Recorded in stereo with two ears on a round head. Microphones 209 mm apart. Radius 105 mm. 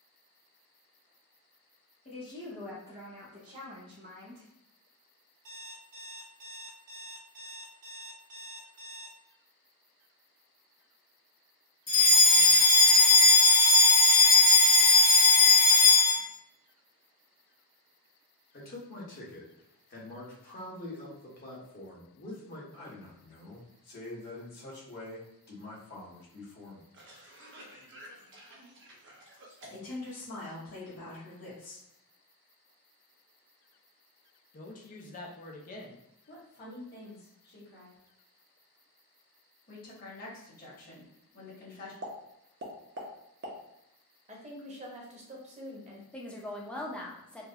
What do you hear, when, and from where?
2.0 s a woman speaking: 30° left (ahead or behind), 0.9 m; by 4.5 s 45° right (ahead or behind), 1.9 m
5.5 s an alarm clock: 75° right (ahead or behind), 1.1 m
11.9 s a fire alarm: 20° left (ahead or behind), 2.0 m
18.5 s a man speaking: 35° left (ahead or behind), 1.2 m
22.7 s a man speaking: 45° left (ahead or behind), 1.9 m
26.9 s a cough: 50° right (ahead or behind), 0.9 m
29.7 s a woman speaking: 65° left (ahead or behind), 1.7 m
34.5 s a woman speaking: 35° left (ahead or behind), 0.6 m
36.3 s a woman speaking: 40° left (ahead or behind), 1.5 m
39.7 s a woman speaking: 35° left (ahead or behind), 1.6 m
42.0 s a pop: 45° right (ahead or behind), 0.7 m
44.3 s a woman speaking: 30° right (ahead or behind), 0.9 m
46.1 s a woman speaking: 5° left (ahead or behind), 0.5 m